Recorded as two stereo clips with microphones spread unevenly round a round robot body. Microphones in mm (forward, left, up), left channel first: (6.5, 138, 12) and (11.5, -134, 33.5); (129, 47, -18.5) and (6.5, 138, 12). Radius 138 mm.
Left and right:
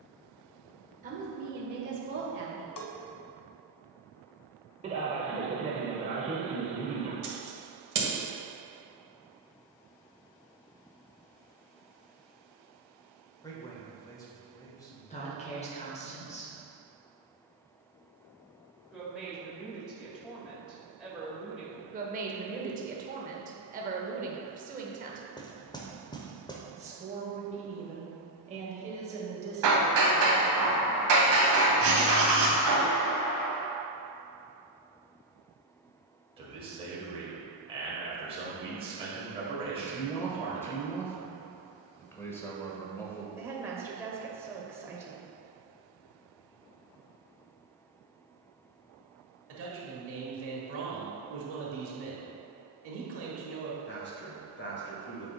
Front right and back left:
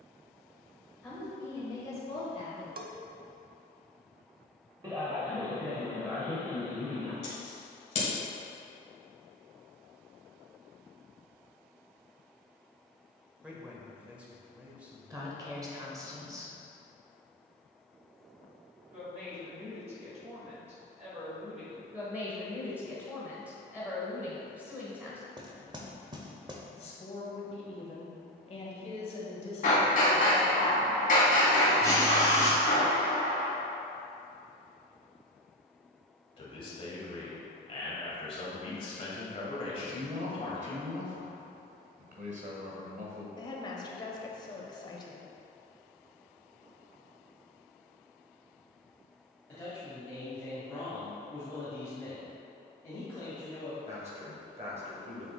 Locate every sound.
1.0 s a woman speaking: 90° right, 1.3 m; by 2.7 s 60° right, 1.7 m
2.8 s a bell: 115° left, 0.8 m
4.8 s a man speaking: 145° right, 0.9 m
7.2 s scissors: 45° right, 2 m
13.4 s a man speaking: 45° left, 1.3 m
15.1 s a woman speaking: 75° left, 1.6 m
18.9 s a woman speaking: straight behind, 1.7 m
21.9 s a woman speaking: 120° right, 1.0 m
25.4 s knocking: 105° left, 0.8 m
26.8 s a woman speaking: 25° right, 1.6 m
29.6 s hammering: 80° right, 1.6 m
31.8 s writing: 100° right, 1.3 m
36.4 s a man speaking: 20° right, 1.9 m
39.7 s a man speaking: 160° left, 1.1 m
43.4 s a woman speaking: 5° right, 1.1 m
49.5 s a man speaking: 95° right, 1.7 m
53.9 s a man speaking: 105° left, 1.9 m